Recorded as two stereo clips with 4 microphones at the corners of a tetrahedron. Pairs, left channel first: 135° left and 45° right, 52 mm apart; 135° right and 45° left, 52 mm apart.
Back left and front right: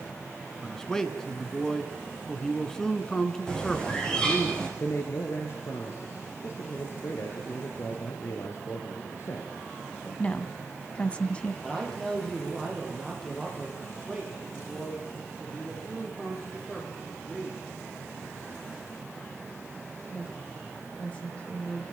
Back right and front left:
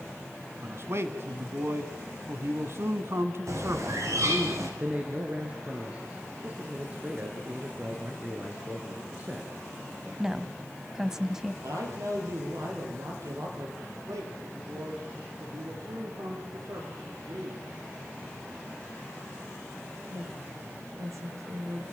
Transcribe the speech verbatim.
Let us wait, said the boy, for he will soon come to the surface. They made no rash promises. If it was afraid of that the little girl might realize what was said. No, Constantine. I tell you, I will not give up with him. Wait, said the boy, for he will soon come to the surface. Read. Constantine.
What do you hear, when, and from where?
0.6 s a man speaking: 55° left, 2 m
3.5 s a bird: 60° left, 4.5 m
4.8 s a man speaking: 105° left, 3 m
10.2 s a woman speaking: 115° left, 1.1 m
11.6 s a man speaking: 55° left, 7.5 m
13.8 s a man speaking: 50° left, 9 m
20.1 s a woman speaking: 65° left, 6.5 m